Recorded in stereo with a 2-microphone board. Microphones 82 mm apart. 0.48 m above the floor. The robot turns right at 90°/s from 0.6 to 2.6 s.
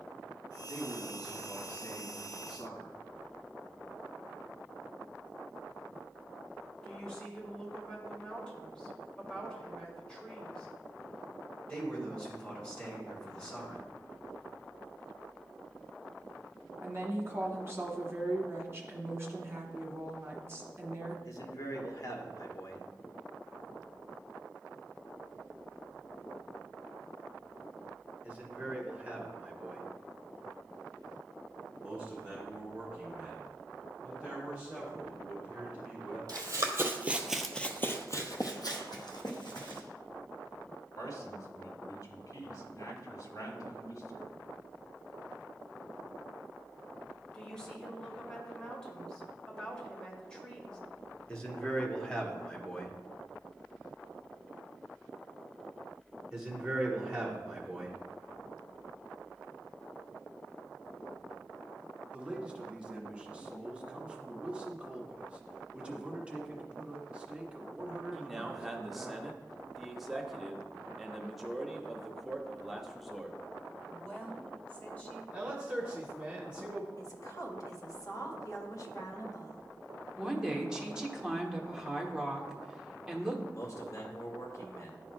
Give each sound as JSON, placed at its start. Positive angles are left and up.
{"t": 0.7, "sound": "a man speaking", "azimuth_deg": -70, "distance_m": 3.0}
{"t": 6.8, "sound": "a woman speaking", "side_deg": 10, "distance_m": 2.5}
{"t": 11.7, "sound": "a man speaking", "side_deg": 15, "distance_m": 3.0}
{"t": 16.8, "sound": "a woman speaking", "side_deg": -35, "distance_m": 1.2}
{"t": 21.2, "sound": "a man speaking", "side_deg": 45, "distance_m": 1.0}
{"t": 28.2, "sound": "a man speaking", "side_deg": -20, "distance_m": 1.3}
{"t": 31.8, "sound": "a man speaking", "side_deg": -10, "distance_m": 2.0}
{"t": 36.3, "sound": "running footsteps", "side_deg": -50, "distance_m": 1.2}
{"t": 41.0, "sound": "a man speaking", "side_deg": 50, "distance_m": 2.0}
{"t": 47.3, "sound": "a woman speaking", "side_deg": 10, "distance_m": 1.5}
{"t": 51.3, "sound": "a man speaking", "side_deg": 10, "distance_m": 1.0}
{"t": 56.3, "sound": "a man speaking", "side_deg": -10, "distance_m": 1.0}
{"t": 62.1, "sound": "a man speaking", "side_deg": -15, "distance_m": 1.0}
{"t": 68.1, "sound": "a man speaking", "side_deg": -5, "distance_m": 0.8}
{"t": 73.9, "sound": "a woman speaking", "side_deg": 15, "distance_m": 1.3}
{"t": 75.3, "sound": "a man speaking", "side_deg": -15, "distance_m": 1.0}
{"t": 77.0, "sound": "a woman speaking", "side_deg": 45, "distance_m": 1.4}
{"t": 80.2, "sound": "a woman speaking", "side_deg": -10, "distance_m": 1.1}
{"t": 83.5, "sound": "a man speaking", "side_deg": 40, "distance_m": 0.9}